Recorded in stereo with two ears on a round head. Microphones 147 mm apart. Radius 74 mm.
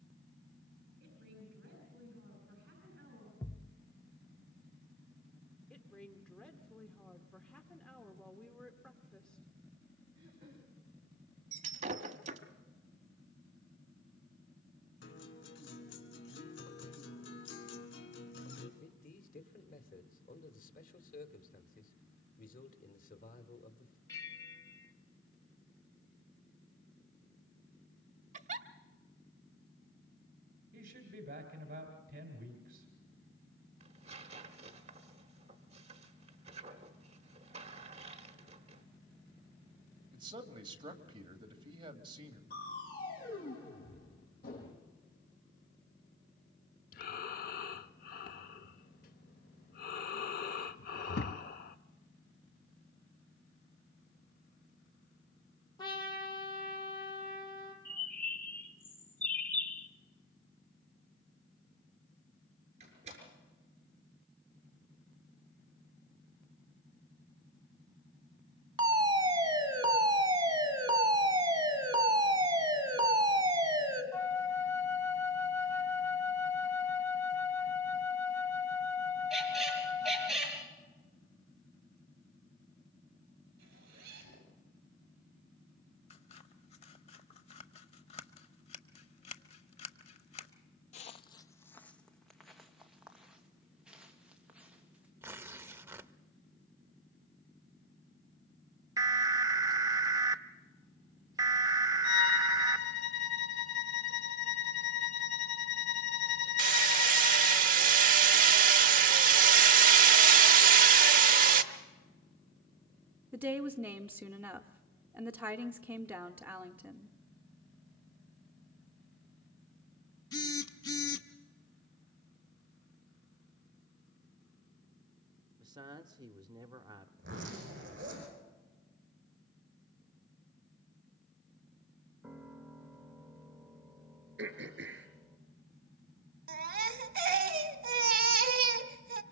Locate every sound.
1.0 s a woman speaking: 60° right (ahead or behind), 6 m
3.4 s a thud: 20° left (ahead or behind), 0.5 m
5.7 s a woman speaking: 5° left (ahead or behind), 1.4 m
10.2 s throat clearing: 30° right (ahead or behind), 8.5 m
11.5 s breaking glass: 45° right (ahead or behind), 1.1 m
15.0 s a guitar: 75° left (ahead or behind), 2.5 m
18.8 s a man speaking: 50° left (ahead or behind), 1.6 m
24.1 s a bell: 20° left (ahead or behind), 1.4 m
28.3 s a giggle: 45° right (ahead or behind), 0.8 m
30.7 s a man speaking: 60° right (ahead or behind), 2.5 m
33.8 s tearing paper: 40° right (ahead or behind), 1.3 m
40.1 s a man speaking: 30° right (ahead or behind), 2 m
42.5 s crushing: 60° left (ahead or behind), 7 m
46.9 s breathing: 60° left (ahead or behind), 0.7 m
51.1 s a thud: 80° left, 0.8 m
55.8 s a trumpet: 25° left (ahead or behind), 3.5 m
57.9 s a bird: 10° left (ahead or behind), 1.1 m
62.8 s a door slam: 45° right (ahead or behind), 6.5 m
68.8 s a fire alarm: 25° right (ahead or behind), 1.7 m
74.1 s a flute: 15° left (ahead or behind), 0.5 m
79.3 s a squeak: 5° right (ahead or behind), 4 m
83.6 s a zipper: 65° right (ahead or behind), 5.5 m
86.1 s scissors: 40° left (ahead or behind), 0.9 m
90.9 s footsteps: 45° left (ahead or behind), 0.6 m; by 95.1 s 10° right (ahead or behind), 4.5 m
95.2 s tearing paper: 15° right (ahead or behind), 0.6 m
99.0 s an alarm: 20° right (ahead or behind), 0.7 m
102.0 s a violin: 85° left, 4 m
106.6 s hammering: 55° right (ahead or behind), 0.9 m
113.3 s a woman speaking: 10° right (ahead or behind), 0.7 m
120.3 s a phone buzzing: 25° left (ahead or behind), 1.0 m
125.6 s a man speaking: 25° right (ahead or behind), 0.8 m
127.2 s a zipper: 55° right (ahead or behind), 9.5 m
132.2 s a piano: 10° right (ahead or behind), 1.7 m
134.4 s throat clearing: 85° right, 2.5 m
136.5 s a baby crying: 60° right (ahead or behind), 1.1 m